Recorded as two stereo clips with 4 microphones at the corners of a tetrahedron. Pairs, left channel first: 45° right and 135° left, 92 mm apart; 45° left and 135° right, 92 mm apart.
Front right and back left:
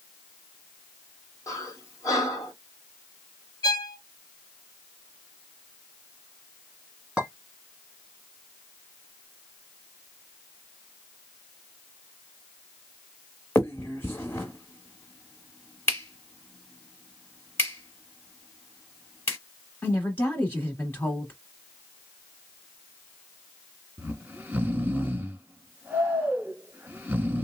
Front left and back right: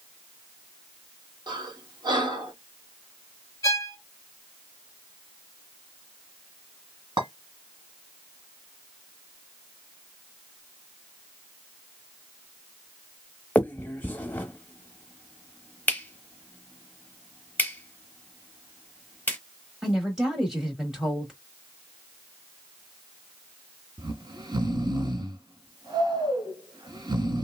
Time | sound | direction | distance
1.5 | breathing | 100° right | 1.4 m
3.6 | a violin | 5° right | 1.1 m
7.2 | a clink | 140° right | 1.6 m
13.6 | a finger snap | 10° right | 0.8 m
19.8 | a woman speaking | 60° right | 1.0 m
24.0 | snoring | 155° right | 1.2 m